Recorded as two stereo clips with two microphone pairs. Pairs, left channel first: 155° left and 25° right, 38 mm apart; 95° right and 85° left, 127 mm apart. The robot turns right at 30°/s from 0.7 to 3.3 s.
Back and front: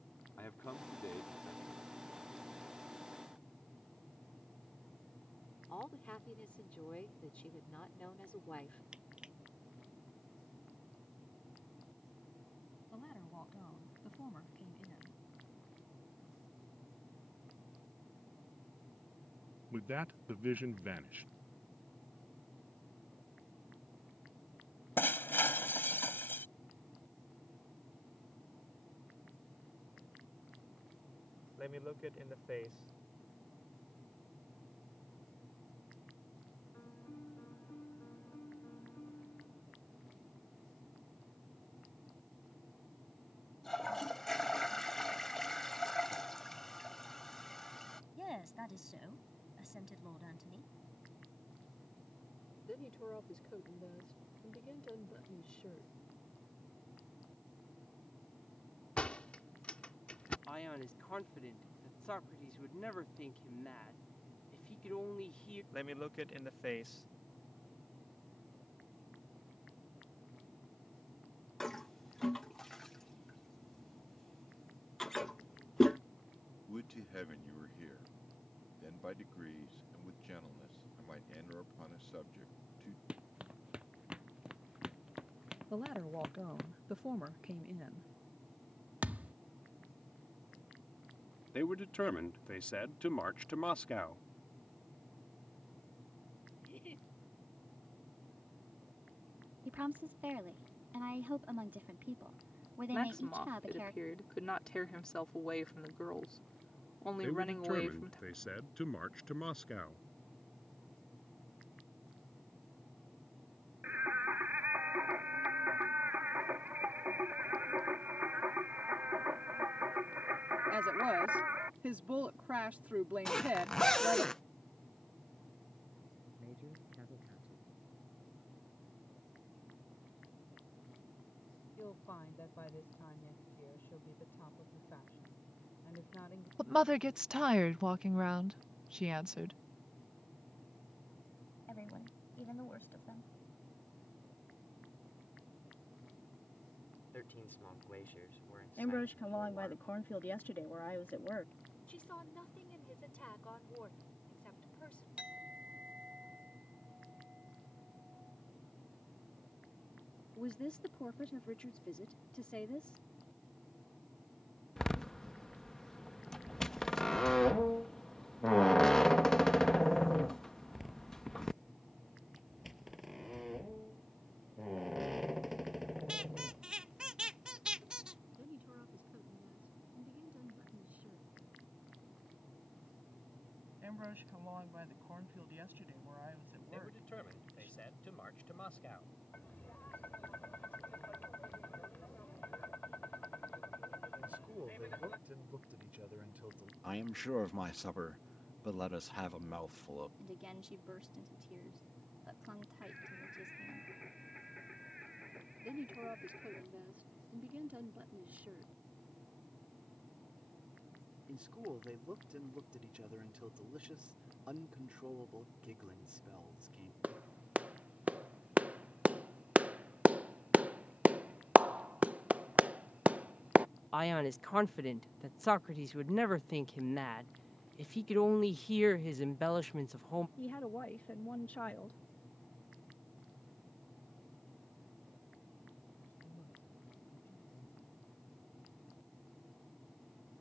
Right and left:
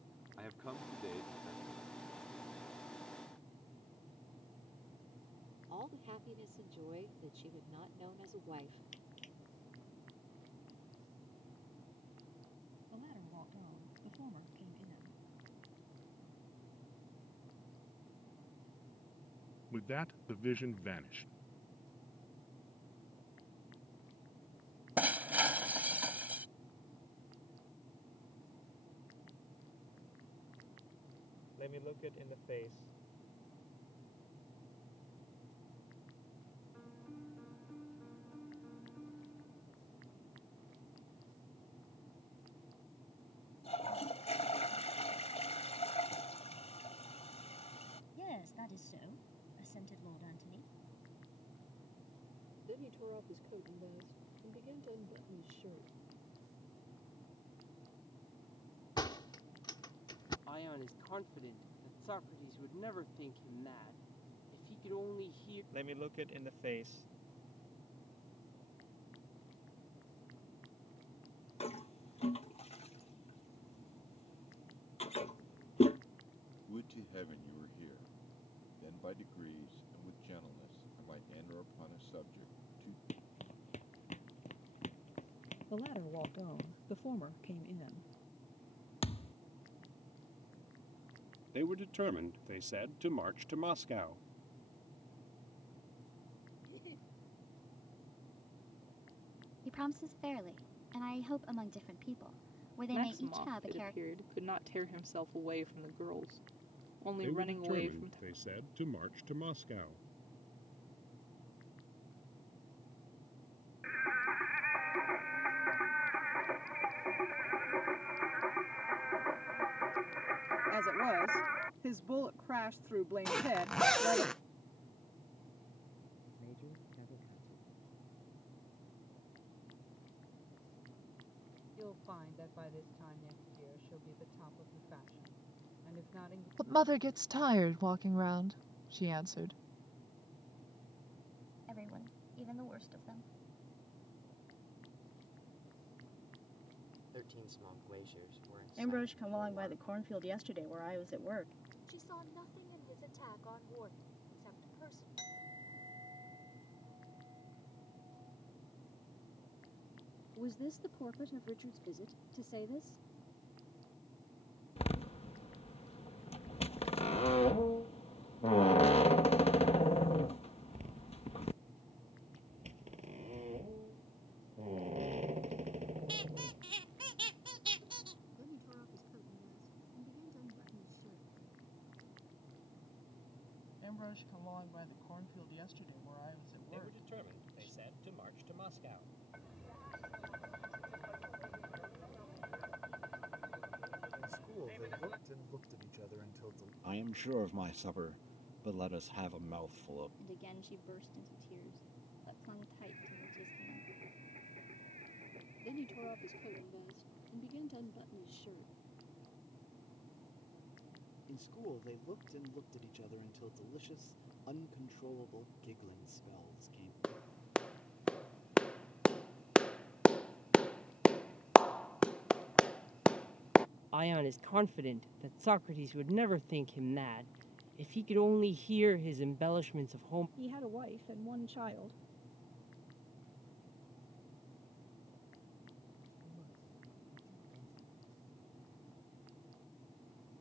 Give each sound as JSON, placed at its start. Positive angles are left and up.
{"t": 0.4, "sound": "a man speaking", "azimuth_deg": 165}
{"t": 5.7, "sound": "a woman speaking", "azimuth_deg": 105}
{"t": 8.9, "sound": "crushing", "azimuth_deg": -90}
{"t": 12.9, "sound": "a woman speaking", "azimuth_deg": 90}
{"t": 19.7, "sound": "a man speaking", "azimuth_deg": -15}
{"t": 25.0, "sound": "breaking glass", "azimuth_deg": 160}
{"t": 31.6, "sound": "a man speaking", "azimuth_deg": -100}
{"t": 36.7, "sound": "a piano", "azimuth_deg": 170}
{"t": 43.6, "sound": "a toilet flushing", "azimuth_deg": -125}
{"t": 48.2, "sound": "a woman speaking", "azimuth_deg": -105}
{"t": 52.7, "sound": "a woman speaking", "azimuth_deg": 90}
{"t": 59.0, "sound": "a door slam", "azimuth_deg": -150}
{"t": 60.5, "sound": "a man speaking", "azimuth_deg": -145}
{"t": 65.7, "sound": "a man speaking", "azimuth_deg": 70}
{"t": 71.6, "sound": "a toilet flushing", "azimuth_deg": -130}
{"t": 76.7, "sound": "a man speaking", "azimuth_deg": -125}
{"t": 83.1, "sound": "running footsteps", "azimuth_deg": -80}
{"t": 85.7, "sound": "a woman speaking", "azimuth_deg": -95}
{"t": 89.0, "sound": "a thud", "azimuth_deg": -65}
{"t": 91.5, "sound": "a man speaking", "azimuth_deg": 100}
{"t": 96.6, "sound": "a giggle", "azimuth_deg": -155}
{"t": 99.7, "sound": "a woman speaking", "azimuth_deg": 5}
{"t": 102.9, "sound": "a woman speaking", "azimuth_deg": 90}
{"t": 107.2, "sound": "a man speaking", "azimuth_deg": 80}
{"t": 113.8, "sound": "singing", "azimuth_deg": 0}
{"t": 120.7, "sound": "a woman speaking", "azimuth_deg": 15}
{"t": 123.2, "sound": "a zipper", "azimuth_deg": 180}
{"t": 126.4, "sound": "a man speaking", "azimuth_deg": -80}
{"t": 131.8, "sound": "a woman speaking", "azimuth_deg": 165}
{"t": 136.6, "sound": "a woman speaking", "azimuth_deg": 40}
{"t": 141.7, "sound": "a woman speaking", "azimuth_deg": 165}
{"t": 147.1, "sound": "a man speaking", "azimuth_deg": 130}
{"t": 148.8, "sound": "a woman speaking", "azimuth_deg": 170}
{"t": 151.9, "sound": "a woman speaking", "azimuth_deg": -155}
{"t": 155.2, "sound": "a clink", "azimuth_deg": 35}
{"t": 160.4, "sound": "a woman speaking", "azimuth_deg": -145}
{"t": 164.8, "sound": "a door slam", "azimuth_deg": -130}
{"t": 170.7, "sound": "a door slam", "azimuth_deg": 60}
{"t": 176.1, "sound": "a squeak", "azimuth_deg": 45}
{"t": 178.4, "sound": "a woman speaking", "azimuth_deg": 20}
{"t": 183.8, "sound": "a woman speaking", "azimuth_deg": -45}
{"t": 186.7, "sound": "a man speaking", "azimuth_deg": 105}
{"t": 189.3, "sound": "tapping", "azimuth_deg": 165}
{"t": 194.2, "sound": "a man speaking", "azimuth_deg": 20}
{"t": 196.8, "sound": "a man speaking", "azimuth_deg": 65}
{"t": 200.2, "sound": "a woman speaking", "azimuth_deg": -100}
{"t": 202.8, "sound": "singing", "azimuth_deg": 60}
{"t": 205.6, "sound": "a woman speaking", "azimuth_deg": -65}
{"t": 211.3, "sound": "a man speaking", "azimuth_deg": -80}
{"t": 217.0, "sound": "a clap", "azimuth_deg": -15}
{"t": 223.9, "sound": "a man speaking", "azimuth_deg": 70}
{"t": 230.4, "sound": "a woman speaking", "azimuth_deg": 115}
{"t": 236.0, "sound": "a man speaking", "azimuth_deg": 150}